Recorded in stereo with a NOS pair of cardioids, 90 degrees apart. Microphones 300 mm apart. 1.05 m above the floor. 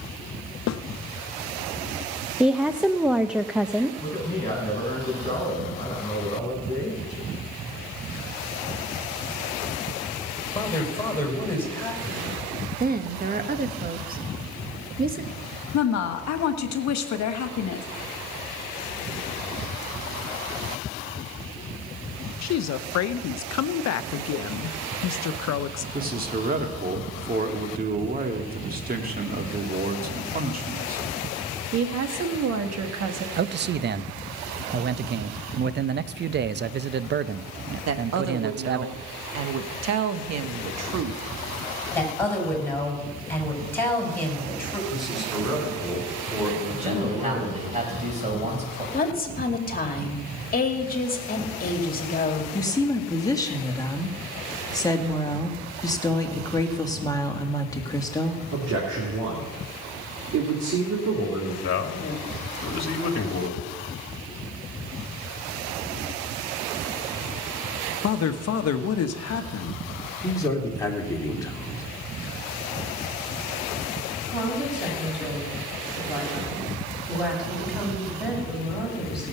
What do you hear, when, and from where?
0.7 s a snare drum: 65° left, 0.6 m
2.4 s a woman speaking: 5° right, 0.5 m
4.0 s a man speaking: 10° left, 6.5 m
10.6 s a man speaking: 5° left, 5.5 m
12.8 s a woman speaking: 30° right, 1.2 m
15.7 s a woman speaking: 70° left, 1.5 m
22.4 s a woman speaking: 65° left, 0.6 m
25.9 s a man speaking: 30° right, 2 m
31.7 s a woman speaking: 60° right, 1.5 m
33.4 s a man speaking: 35° right, 0.5 m
37.9 s a woman speaking: 65° right, 1.1 m
42.0 s a woman speaking: 5° left, 5.5 m
44.9 s a man speaking: straight ahead, 8.5 m
46.7 s a man speaking: 20° right, 6 m
48.9 s a woman speaking: 30° left, 2.5 m
52.5 s a woman speaking: 10° left, 1.9 m
58.5 s a man speaking: 60° right, 3 m
61.6 s a man speaking: 45° left, 1.8 m
68.0 s a man speaking: 60° left, 1.2 m
70.2 s a man speaking: 10° left, 2.5 m
74.3 s a woman speaking: 5° right, 6 m